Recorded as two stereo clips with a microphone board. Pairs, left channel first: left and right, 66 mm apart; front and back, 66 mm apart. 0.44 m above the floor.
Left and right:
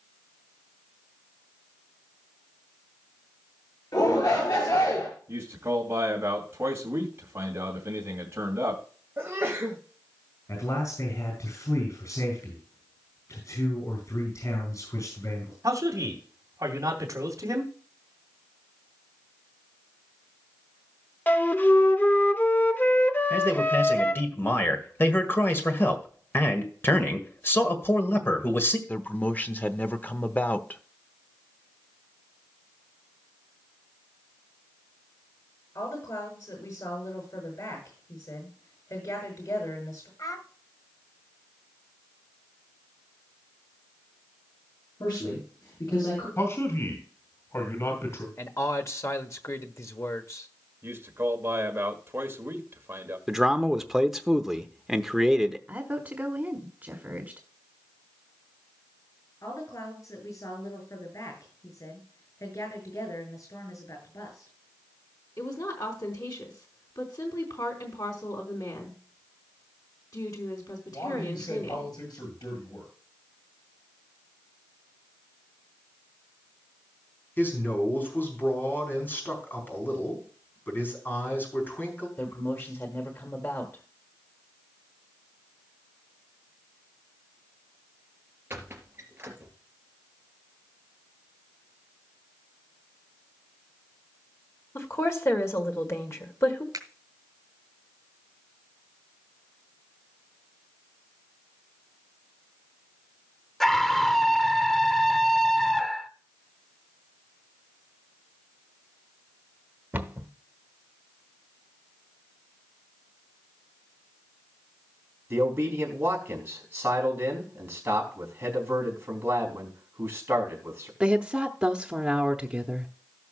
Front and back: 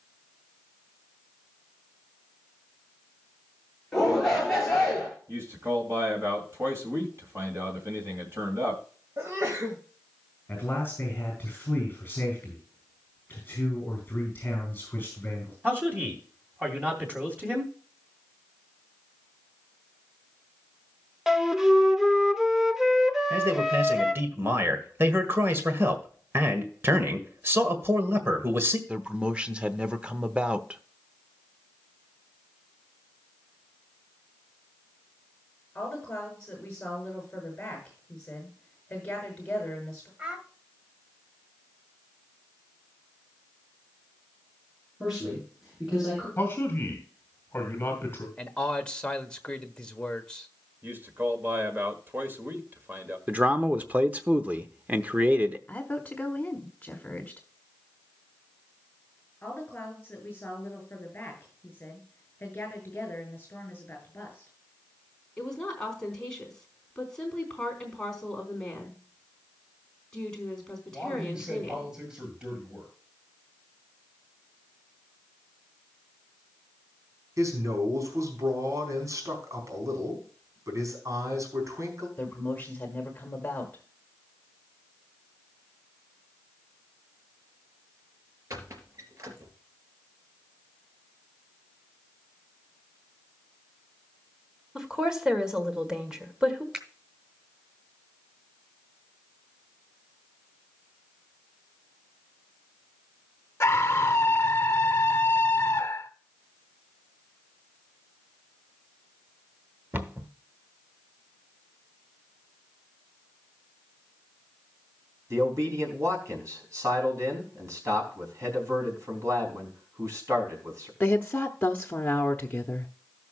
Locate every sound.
3.9 s a shout: 85° left, 7 m
5.3 s a man speaking: 140° right, 2.5 m
9.2 s a sneeze: 145° right, 2 m
10.5 s a man speaking: 60° left, 5 m
15.6 s a man speaking: 125° right, 3 m
21.3 s a flute: 105° left, 0.7 m
23.3 s a man speaking: 135° left, 1.8 m
28.9 s a man speaking: 125° left, 0.8 m
35.8 s a woman speaking: 75° left, 6 m
40.2 s a child speaking: 110° left, 2.0 m
45.0 s a man speaking: 95° left, 7 m
46.4 s a man speaking: 50° left, 2.5 m
48.4 s a man speaking: 70° left, 1.2 m
50.8 s a man speaking: 135° right, 1.8 m
53.3 s a man speaking: 170° right, 0.8 m
55.7 s a woman speaking: 50° right, 1.5 m
59.4 s a woman speaking: 60° left, 6.5 m
65.4 s a woman speaking: 80° left, 4 m
70.9 s a man speaking: 100° left, 8 m
77.4 s a man speaking: 150° left, 4.5 m
82.2 s a man speaking: 50° left, 1.7 m
88.5 s a squeak: 150° right, 3.5 m
94.8 s a woman speaking: 105° left, 1.7 m
96.7 s a finger snap: 110° right, 3 m
103.6 s a scream: 5° left, 1.0 m
109.9 s a cupboard door: 135° right, 1.0 m
115.3 s a man speaking: 145° right, 4 m
121.0 s a woman speaking: 25° right, 0.8 m